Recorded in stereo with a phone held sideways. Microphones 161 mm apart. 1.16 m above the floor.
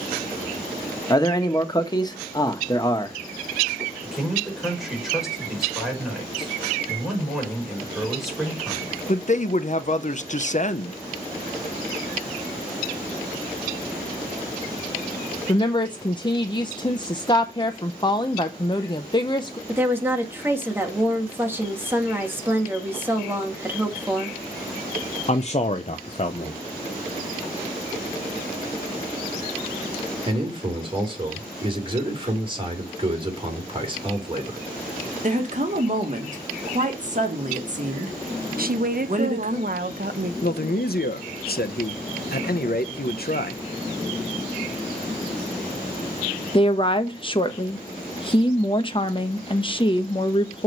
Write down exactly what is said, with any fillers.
Are there any more cookies? Ah, there are. The king of the country trusted these five knights, and one morning in the early springtime. But they would have others to send. Remember, its continued use tends to stop hair from falling by promoting a vigorous... But there was not a trace of that warm, flushing sunrise splendor we so long had hoped for. I'm sorry, Doctor Feldman. An influence, also, is exerted from the side of goods upon the price of labor. There had come a moment, quite suddenly it seemed. She waited for a long while without me. Nothing easier, said he. At any rate, he would try. They arrived shortly, he more charming and she more repulsive.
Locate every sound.
1.1 s a man speaking: 25° left (ahead or behind), 0.9 m
4.0 s a man speaking: centre (ahead or behind), 5 m
9.1 s a man speaking: 50° left (ahead or behind), 0.7 m
15.5 s a woman speaking: 30° left (ahead or behind), 0.6 m
19.7 s a woman speaking: 15° right (ahead or behind), 1.8 m
25.3 s a man speaking: 40° left (ahead or behind), 0.6 m
30.3 s a man speaking: 35° right (ahead or behind), 3 m
35.2 s a woman speaking: 50° right (ahead or behind), 1.5 m
38.6 s a woman speaking: 65° right (ahead or behind), 0.9 m
40.4 s a man speaking: 70° left (ahead or behind), 0.7 m
46.5 s a woman speaking: 30° left (ahead or behind), 1.0 m